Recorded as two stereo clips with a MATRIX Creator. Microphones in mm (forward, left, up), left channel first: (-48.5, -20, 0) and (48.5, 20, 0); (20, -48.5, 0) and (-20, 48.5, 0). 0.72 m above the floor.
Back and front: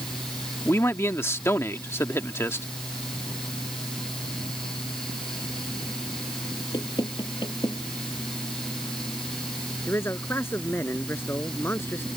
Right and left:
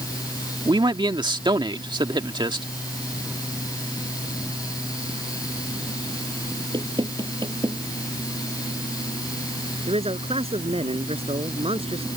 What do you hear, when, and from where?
0.7 s a man speaking: 140° left
6.7 s knocking: 160° left
9.9 s a man speaking: 135° left